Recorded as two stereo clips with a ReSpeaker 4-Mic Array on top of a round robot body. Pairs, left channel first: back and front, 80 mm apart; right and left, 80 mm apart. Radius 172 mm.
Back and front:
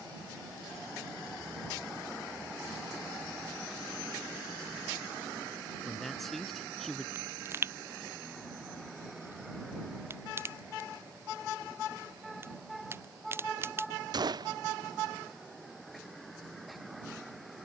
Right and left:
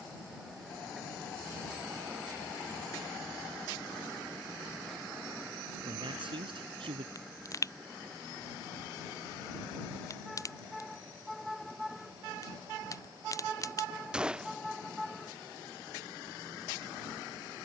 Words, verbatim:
When that ceased, she would...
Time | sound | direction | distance
5.8 | a man speaking | 95° left | ?
7.2 | a pop | 55° right | ?
14.1 | a gunshot | 15° left | ?